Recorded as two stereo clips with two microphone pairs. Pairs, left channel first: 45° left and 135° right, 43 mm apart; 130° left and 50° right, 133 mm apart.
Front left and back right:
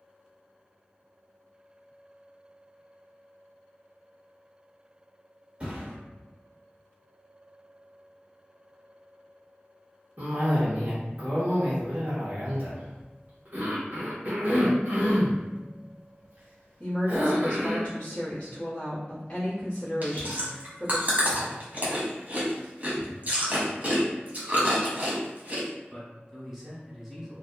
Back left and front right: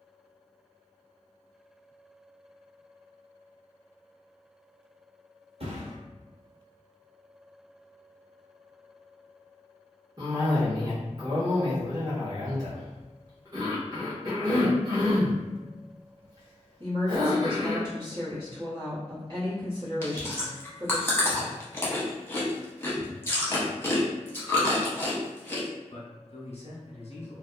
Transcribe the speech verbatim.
Madre mía, cómo me duele la garganta. The emergency was far too serious to allow of any consideration for the But though he said it is easily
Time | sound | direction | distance
5.6 | a thud | 80° right | 1.3 m
10.2 | a cough | 105° right | 0.7 m
16.8 | a woman speaking | 10° right | 0.9 m
20.0 | chewing | 165° right | 0.8 m
25.9 | a man speaking | 145° left | 0.7 m